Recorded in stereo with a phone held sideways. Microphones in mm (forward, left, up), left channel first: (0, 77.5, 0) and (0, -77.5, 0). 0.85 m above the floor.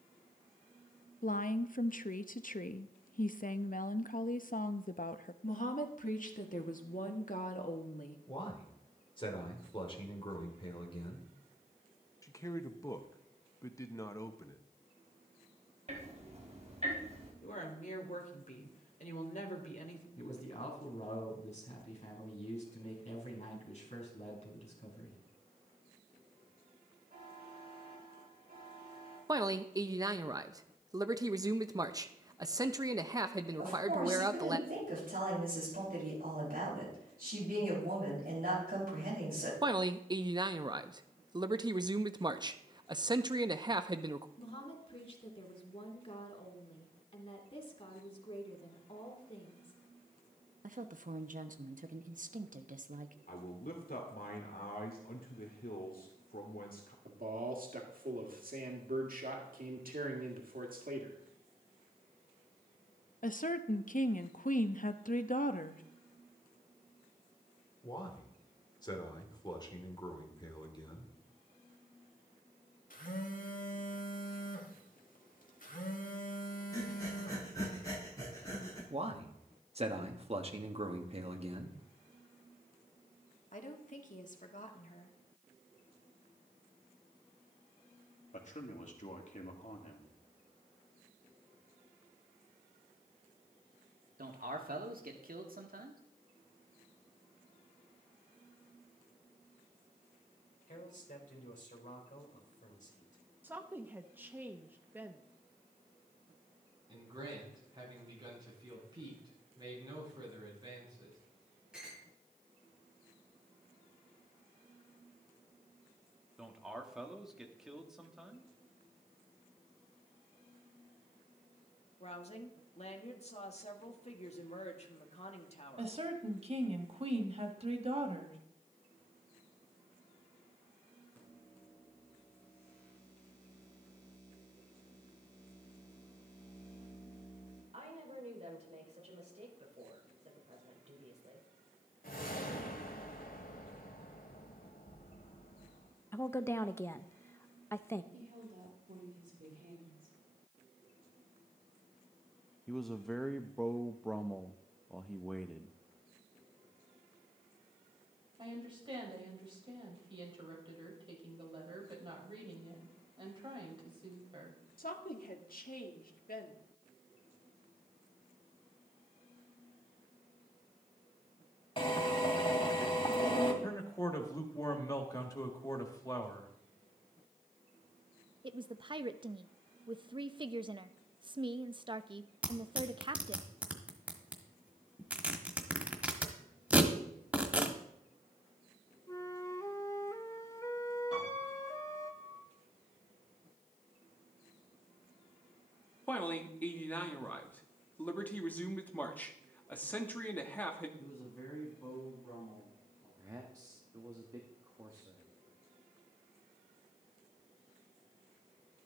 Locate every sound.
1.2 s a woman speaking: 60° left (ahead or behind), 0.6 m
5.4 s a woman speaking: 60° left (ahead or behind), 1.5 m
8.3 s a man speaking: 35° left (ahead or behind), 2.5 m
12.2 s a man speaking: 20° left (ahead or behind), 0.9 m
15.9 s ticking: 45° right (ahead or behind), 3 m
17.4 s a woman speaking: 55° left (ahead or behind), 2.5 m
20.2 s a man speaking: 45° left (ahead or behind), 6 m
27.1 s a buzzer: 65° right (ahead or behind), 5.5 m
29.3 s a man speaking: 25° right (ahead or behind), 0.7 m
33.6 s a woman speaking: 65° right (ahead or behind), 6 m
39.6 s a man speaking: 30° right (ahead or behind), 0.7 m
44.4 s a woman speaking: 40° left (ahead or behind), 2.5 m
50.6 s a woman speaking: 60° right (ahead or behind), 1.0 m
53.3 s a man speaking: 70° left (ahead or behind), 2 m
57.0 s a man speaking: 65° right (ahead or behind), 1.9 m
63.2 s a woman speaking: 60° left (ahead or behind), 0.9 m
67.8 s a man speaking: 30° left (ahead or behind), 2.5 m
72.9 s a phone buzzing: 60° left (ahead or behind), 1.8 m
76.7 s breathing: 20° left (ahead or behind), 7 m
78.9 s a man speaking: 40° right (ahead or behind), 1.6 m
83.5 s a woman speaking: 55° left (ahead or behind), 1.7 m
88.3 s a man speaking: 50° left (ahead or behind), 2 m
94.2 s a man speaking: 65° right (ahead or behind), 2.0 m
100.7 s a man speaking: 55° left (ahead or behind), 4.5 m
103.4 s a woman speaking: 10° right (ahead or behind), 0.7 m
106.9 s a man speaking: 30° right (ahead or behind), 7 m
111.7 s a clink: 5° right (ahead or behind), 8.5 m
116.4 s a man speaking: 5° right (ahead or behind), 1.7 m
122.0 s a woman speaking: 45° left (ahead or behind), 1.7 m
125.8 s a woman speaking: 40° right (ahead or behind), 1.7 m
131.2 s a microwave: 15° left (ahead or behind), 5.5 m
137.7 s a woman speaking: 45° right (ahead or behind), 4 m
142.0 s a whoosh: 65° left (ahead or behind), 1.3 m
146.1 s a woman speaking: 15° left (ahead or behind), 0.7 m
148.1 s a woman speaking: 70° right (ahead or behind), 2.5 m
152.7 s a man speaking: 5° left (ahead or behind), 0.5 m
158.4 s a woman speaking: 30° right (ahead or behind), 4.5 m
164.8 s a woman speaking: 70° left (ahead or behind), 1.8 m
171.8 s a drill: 35° left (ahead or behind), 2 m
173.6 s a man speaking: 20° left (ahead or behind), 1.7 m
178.4 s a woman speaking: 30° right (ahead or behind), 0.6 m
182.4 s tearing paper: 10° right (ahead or behind), 1.4 m
189.1 s a flute: 20° left (ahead or behind), 0.7 m
191.1 s a piano: 25° left (ahead or behind), 8 m
196.1 s a man speaking: 10° left (ahead or behind), 1.6 m
201.0 s a man speaking: 15° left (ahead or behind), 7 m
203.2 s a man speaking: 20° right (ahead or behind), 1.4 m